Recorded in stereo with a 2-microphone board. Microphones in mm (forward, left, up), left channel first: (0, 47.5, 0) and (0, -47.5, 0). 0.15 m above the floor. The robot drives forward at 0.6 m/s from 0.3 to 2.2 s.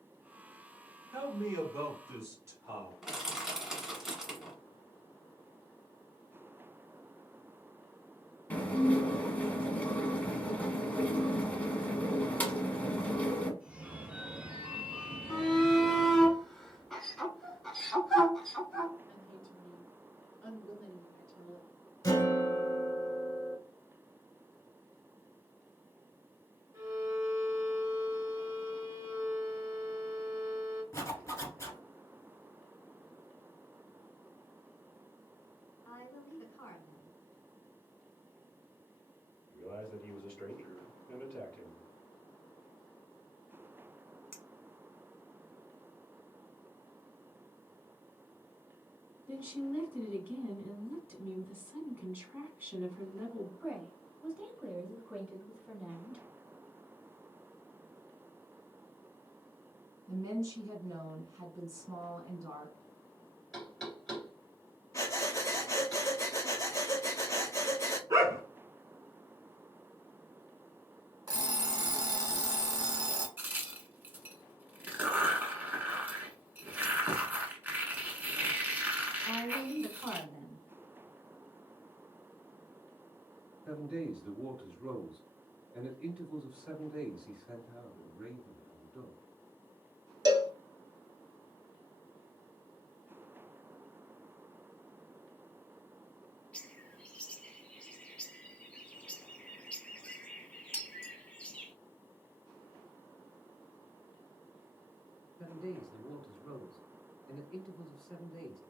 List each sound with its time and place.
1.1 s a man speaking: 35° right (ahead or behind), 1.8 m; by 2.9 s 30° right (ahead or behind), 2 m
3.0 s crushing: 5° right (ahead or behind), 1.3 m
8.5 s dishes clattering: 15° left (ahead or behind), 0.9 m
13.6 s a phone ringing: 15° right (ahead or behind), 0.9 m
15.3 s a shout: 5° left (ahead or behind), 1.1 m
19.1 s a woman speaking: 10° left (ahead or behind), 2.5 m
22.0 s a guitar: 40° left (ahead or behind), 1.1 m
26.7 s a violin: 40° right (ahead or behind), 1.6 m
30.9 s a zipper: 30° left (ahead or behind), 1.1 m
35.9 s a woman speaking: 25° left (ahead or behind), 1.4 m
39.5 s a man speaking: 15° left (ahead or behind), 1.8 m
44.3 s a clink: 25° right (ahead or behind), 0.6 m
49.3 s a woman speaking: 25° right (ahead or behind), 1.3 m
53.6 s a woman speaking: 15° right (ahead or behind), 1.6 m
60.1 s a woman speaking: 40° right (ahead or behind), 1.8 m
63.5 s knocking: 5° left (ahead or behind), 2.0 m
64.9 s breathing: 35° left (ahead or behind), 0.6 m
68.1 s a dog barking: 40° right (ahead or behind), 0.6 m
71.3 s an alarm clock: 45° right (ahead or behind), 0.7 m
73.4 s a crack: 20° right (ahead or behind), 0.7 m
79.2 s a woman speaking: 15° right (ahead or behind), 1.0 m
83.7 s a man speaking: 15° right (ahead or behind), 1.7 m
90.2 s a cowbell: 50° right (ahead or behind), 0.6 m
96.5 s a bird: 15° left (ahead or behind), 0.5 m
100.7 s breaking glass: 10° left (ahead or behind), 1.9 m
105.4 s a man speaking: 5° left (ahead or behind), 1.1 m